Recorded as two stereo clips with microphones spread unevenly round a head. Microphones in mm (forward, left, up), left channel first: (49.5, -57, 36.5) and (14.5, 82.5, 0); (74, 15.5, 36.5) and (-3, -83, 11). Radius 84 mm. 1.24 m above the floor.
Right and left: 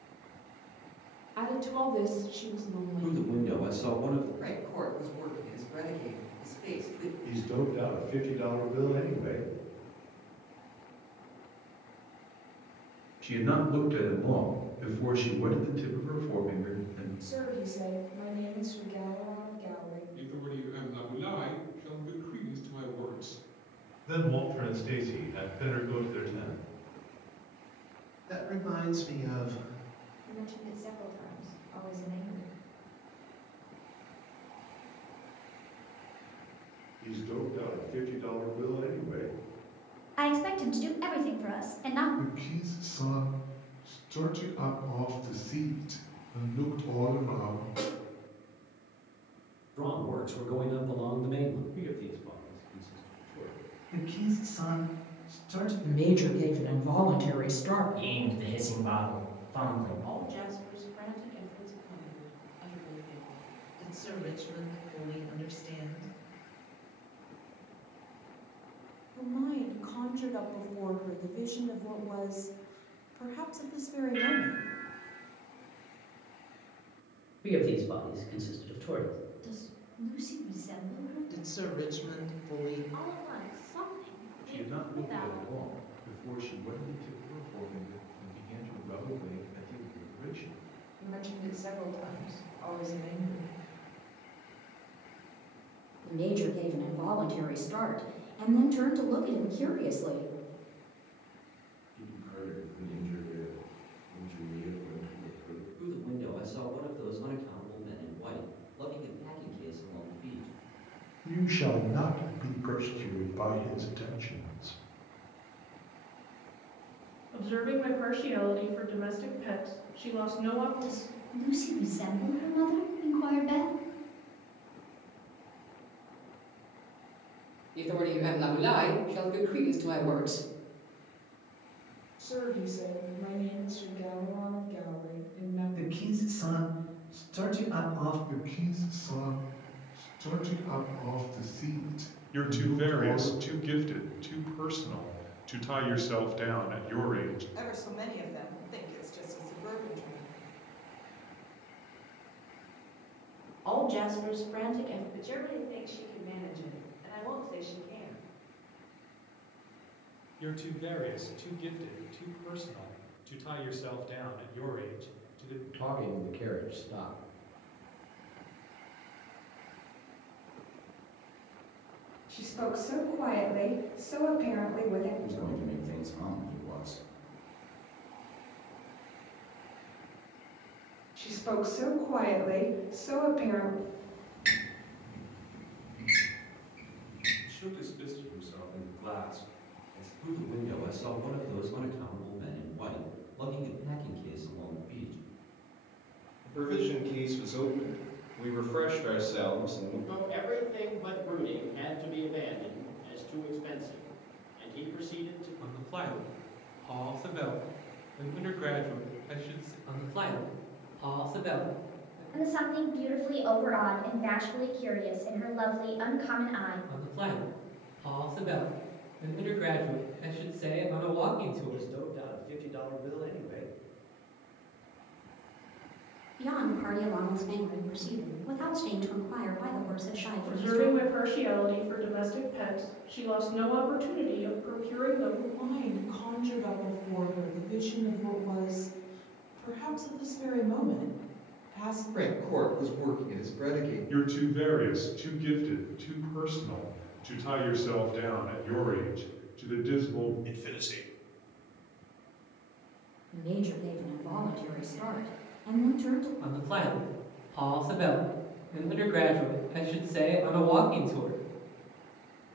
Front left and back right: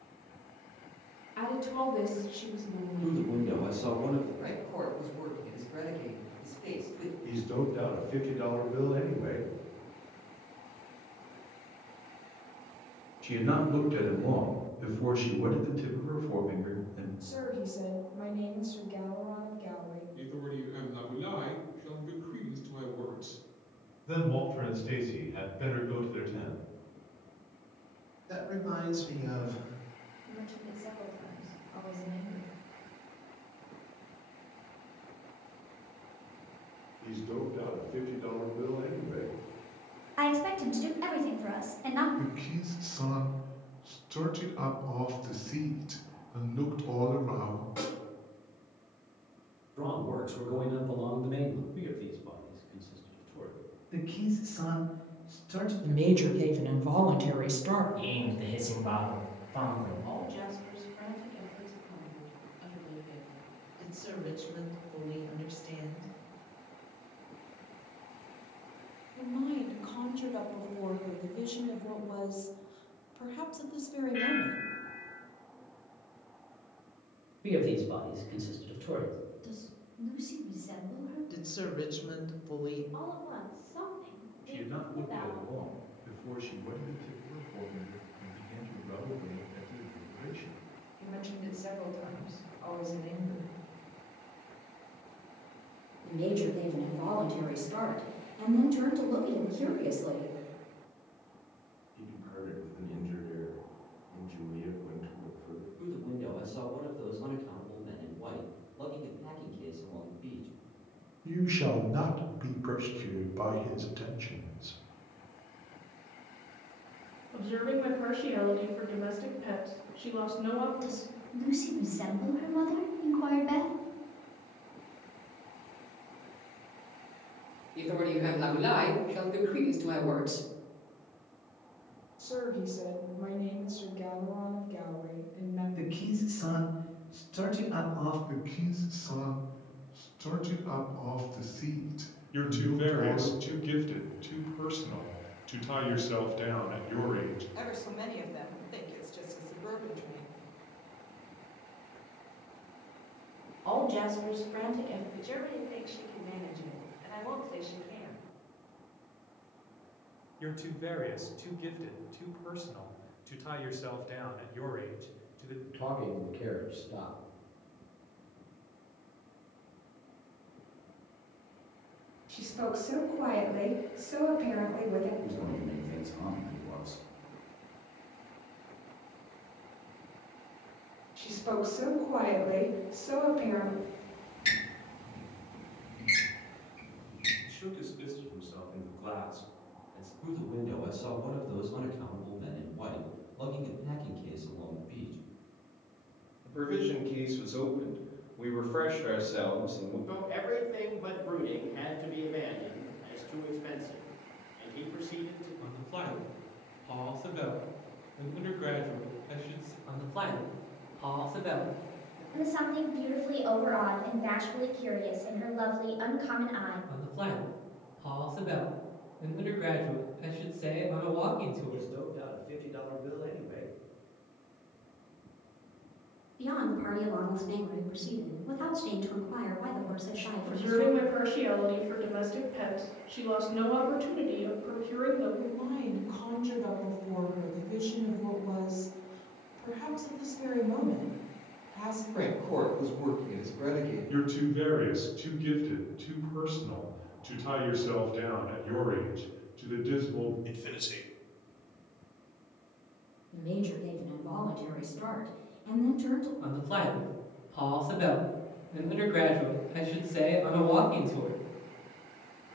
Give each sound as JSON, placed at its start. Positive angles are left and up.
{"t": 1.4, "sound": "a woman speaking", "azimuth_deg": 50, "distance_m": 0.8}
{"t": 3.0, "sound": "a man speaking", "azimuth_deg": 110, "distance_m": 1.2}
{"t": 4.4, "sound": "a woman speaking", "azimuth_deg": 110, "distance_m": 1.6}
{"t": 7.2, "sound": "a man speaking", "azimuth_deg": 75, "distance_m": 1.8}
{"t": 13.2, "sound": "a man speaking", "azimuth_deg": 115, "distance_m": 1.5}
{"t": 17.2, "sound": "a woman speaking", "azimuth_deg": 85, "distance_m": 1.5}
{"t": 20.1, "sound": "a man speaking", "azimuth_deg": 120, "distance_m": 1.4}
{"t": 24.1, "sound": "a man speaking", "azimuth_deg": 105, "distance_m": 1.6}
{"t": 28.3, "sound": "a man speaking", "azimuth_deg": 180, "distance_m": 1.1}
{"t": 30.3, "sound": "a woman speaking", "azimuth_deg": 60, "distance_m": 1.4}
{"t": 37.0, "sound": "a man speaking", "azimuth_deg": 165, "distance_m": 0.9}
{"t": 40.2, "sound": "a woman speaking", "azimuth_deg": -175, "distance_m": 0.5}
{"t": 42.2, "sound": "a man speaking", "azimuth_deg": -85, "distance_m": 0.6}
{"t": 47.8, "sound": "a snare drum", "azimuth_deg": -10, "distance_m": 1.4}
{"t": 49.8, "sound": "a man speaking", "azimuth_deg": 160, "distance_m": 1.0}
{"t": 51.8, "sound": "a man speaking", "azimuth_deg": -5, "distance_m": 1.2}
{"t": 53.9, "sound": "a man speaking", "azimuth_deg": 60, "distance_m": 1.8}
{"t": 55.8, "sound": "a woman speaking", "azimuth_deg": -110, "distance_m": 0.6}
{"t": 57.9, "sound": "a man speaking", "azimuth_deg": 115, "distance_m": 1.6}
{"t": 60.0, "sound": "a woman speaking", "azimuth_deg": 35, "distance_m": 1.3}
{"t": 63.8, "sound": "a woman speaking", "azimuth_deg": -170, "distance_m": 1.0}
{"t": 69.2, "sound": "a woman speaking", "azimuth_deg": 0, "distance_m": 0.6}
{"t": 74.1, "sound": "a bell", "azimuth_deg": 55, "distance_m": 0.7}
{"t": 77.4, "sound": "a man speaking", "azimuth_deg": -165, "distance_m": 1.0}
{"t": 79.4, "sound": "a woman speaking", "azimuth_deg": 125, "distance_m": 1.2}
{"t": 81.3, "sound": "a woman speaking", "azimuth_deg": -10, "distance_m": 0.6}
{"t": 82.9, "sound": "a woman speaking", "azimuth_deg": 105, "distance_m": 0.6}
{"t": 84.5, "sound": "a man speaking", "azimuth_deg": 60, "distance_m": 2.0}
{"t": 91.0, "sound": "a woman speaking", "azimuth_deg": 50, "distance_m": 1.2}
{"t": 96.0, "sound": "a woman speaking", "azimuth_deg": 170, "distance_m": 0.7}
{"t": 102.0, "sound": "a man speaking", "azimuth_deg": 60, "distance_m": 1.7}
{"t": 105.8, "sound": "a man speaking", "azimuth_deg": 135, "distance_m": 1.5}
{"t": 111.2, "sound": "a man speaking", "azimuth_deg": -155, "distance_m": 0.5}
{"t": 117.3, "sound": "a woman speaking", "azimuth_deg": 110, "distance_m": 1.3}
{"t": 120.8, "sound": "a woman speaking", "azimuth_deg": -20, "distance_m": 1.1}
{"t": 127.8, "sound": "a man speaking", "azimuth_deg": 150, "distance_m": 1.1}
{"t": 132.2, "sound": "a woman speaking", "azimuth_deg": -25, "distance_m": 0.6}
{"t": 135.8, "sound": "a man speaking", "azimuth_deg": 35, "distance_m": 1.3}
{"t": 138.3, "sound": "a man speaking", "azimuth_deg": -10, "distance_m": 1.1}
{"t": 142.3, "sound": "a man speaking", "azimuth_deg": 25, "distance_m": 0.6}
{"t": 147.6, "sound": "a woman speaking", "azimuth_deg": -5, "distance_m": 0.7}
{"t": 153.7, "sound": "a woman speaking", "azimuth_deg": -165, "distance_m": 1.0}
{"t": 155.1, "sound": "a woman speaking", "azimuth_deg": -10, "distance_m": 1.1}
{"t": 160.4, "sound": "a man speaking", "azimuth_deg": -20, "distance_m": 0.6}
{"t": 165.7, "sound": "a man speaking", "azimuth_deg": 95, "distance_m": 0.6}
{"t": 172.3, "sound": "a woman speaking", "azimuth_deg": -160, "distance_m": 1.1}
{"t": 175.2, "sound": "a man speaking", "azimuth_deg": 35, "distance_m": 1.2}
{"t": 181.2, "sound": "a woman speaking", "azimuth_deg": -170, "distance_m": 0.9}
{"t": 183.8, "sound": "a squeak", "azimuth_deg": 20, "distance_m": 1.2}
{"t": 187.4, "sound": "a man speaking", "azimuth_deg": 140, "distance_m": 1.6}
{"t": 190.2, "sound": "a man speaking", "azimuth_deg": 105, "distance_m": 1.6}
{"t": 196.4, "sound": "a man speaking", "azimuth_deg": 135, "distance_m": 0.9}
{"t": 200.1, "sound": "a man speaking", "azimuth_deg": -20, "distance_m": 1.1}
{"t": 205.6, "sound": "a man speaking", "azimuth_deg": 35, "distance_m": 0.6}
{"t": 209.8, "sound": "a man speaking", "azimuth_deg": 135, "distance_m": 1.0}
{"t": 212.3, "sound": "a woman speaking", "azimuth_deg": 175, "distance_m": 0.9}
{"t": 216.9, "sound": "a man speaking", "azimuth_deg": 85, "distance_m": 1.6}
{"t": 221.7, "sound": "a man speaking", "azimuth_deg": 165, "distance_m": 0.7}
{"t": 226.4, "sound": "a woman speaking", "azimuth_deg": 25, "distance_m": 1.1}
{"t": 230.4, "sound": "a woman speaking", "azimuth_deg": -135, "distance_m": 1.0}
{"t": 235.4, "sound": "a woman speaking", "azimuth_deg": -15, "distance_m": 1.2}
{"t": 242.1, "sound": "a woman speaking", "azimuth_deg": 135, "distance_m": 1.5}
{"t": 244.1, "sound": "a man speaking", "azimuth_deg": -165, "distance_m": 0.8}
{"t": 250.4, "sound": "a man speaking", "azimuth_deg": 0, "distance_m": 1.1}
{"t": 253.3, "sound": "a woman speaking", "azimuth_deg": 45, "distance_m": 0.5}
{"t": 256.4, "sound": "a man speaking", "azimuth_deg": 25, "distance_m": 1.3}